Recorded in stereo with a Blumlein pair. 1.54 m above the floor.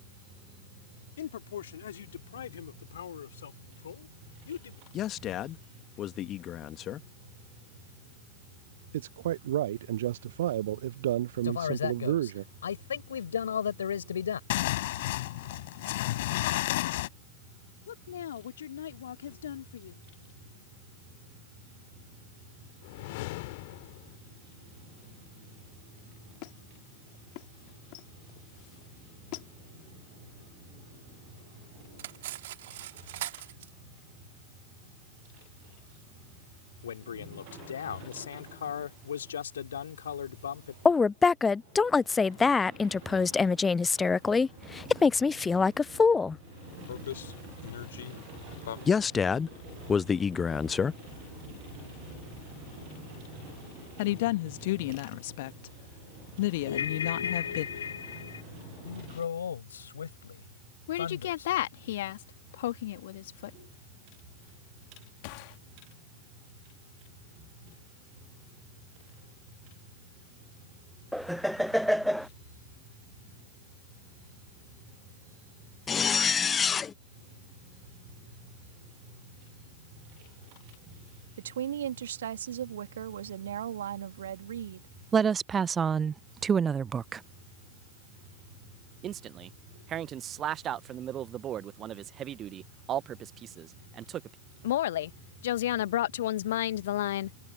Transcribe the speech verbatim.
In proportion as you deprive him of the power of self-control, you de- Yes, Dad, was the eager answer. It's quite right and justifiable if done from so far simple aversion. I think we've done all that there is to be done. Look now what your night walk has done for you. When Brian looked down, the sandcar was just a dun-colored bump. Oh, Rebecca, don't let's say that, interposed Emma Jane hysterically. It makes me feel like a fool. Focus, energy, bump. Yes, Dad, was the eager answer. Had he done his duty in that respect, Lydia need not have been... He would grow old swiftly. Where did you get that? He asked, poking it with his foot. Between the interstices of wicker was a narrow line of red reed. Let us pass on to another book. Instantly, Harrington slashed out from the middle of the board with one of his heavy-duty, all-purpose pieces and took a... Morley, Josiana brought to one's mind the line,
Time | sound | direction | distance
1.2 | a man speaking | 60° left | ?
4.9 | a man speaking | 30° left | ?
8.9 | a man speaking | 60° right | ?
11.4 | a man speaking | 65° left | ?
14.5 | tearing paper | 55° left | ?
17.9 | a woman speaking | 60° left | ?
22.8 | a whoosh | 50° left | ?
26.4 | a squeak | 45° left | ?
32.0 | cutlery clinking | 55° right | ?
36.8 | a man speaking | 65° left | ?
40.9 | a woman speaking | 15° left | ?
46.9 | a man speaking | 60° left | ?
48.9 | a man speaking | 20° left | ?
54.0 | a woman speaking | 50° left | ?
56.7 | a ringtone | 65° left | ?
58.9 | a man speaking | 65° left | ?
60.9 | a woman speaking | 55° left | ?
65.2 | a gunshot | 45° left | ?
71.1 | laughter | straight ahead | ?
75.9 | a zipper | 20° left | ?
81.4 | a woman speaking | 65° right | ?
85.1 | a woman speaking | 20° right | ?
89.0 | a man speaking | 30° right | ?
94.6 | a woman speaking | 60° left | ?